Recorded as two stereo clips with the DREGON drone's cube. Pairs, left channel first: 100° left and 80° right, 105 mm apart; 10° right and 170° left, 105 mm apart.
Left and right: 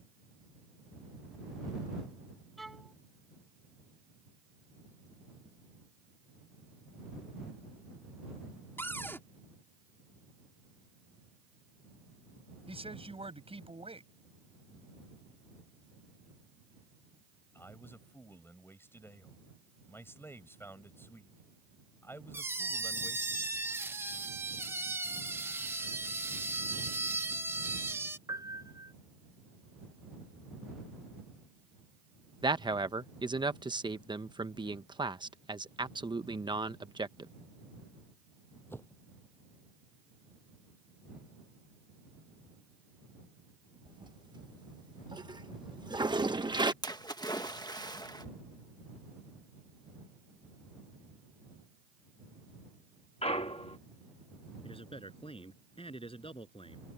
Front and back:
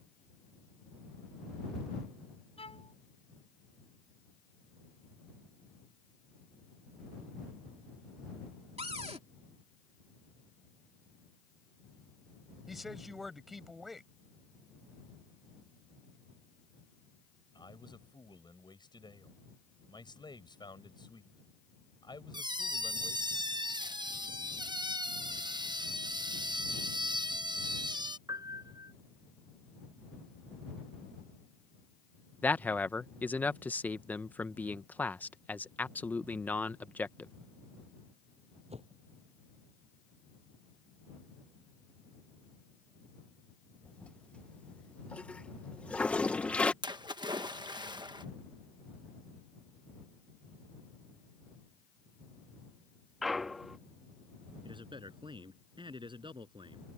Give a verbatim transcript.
He says you were to keep awake. I was a fool and wasted ale. My slaves found it sweet. I was a fool and wasted. That, however, is enough to save them from being classed as absolutely non-objective. It is a better claim, and it is a double claim.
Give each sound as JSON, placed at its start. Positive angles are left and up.
{"t": 2.6, "sound": "a violin", "azimuth_deg": 10}
{"t": 8.8, "sound": "a cupboard door", "azimuth_deg": 170}
{"t": 12.7, "sound": "a man speaking", "azimuth_deg": -105}
{"t": 17.6, "sound": "a man speaking", "azimuth_deg": 35}
{"t": 22.3, "sound": "a squeak", "azimuth_deg": -145}
{"t": 28.3, "sound": "a piano", "azimuth_deg": -135}
{"t": 32.4, "sound": "a man speaking", "azimuth_deg": -80}
{"t": 38.7, "sound": "a whoosh", "azimuth_deg": 170}
{"t": 43.9, "sound": "a toilet flushing", "azimuth_deg": -85}
{"t": 46.8, "sound": "a splash", "azimuth_deg": 135}
{"t": 53.2, "sound": "a clunk", "azimuth_deg": 80}
{"t": 54.6, "sound": "a man speaking", "azimuth_deg": 130}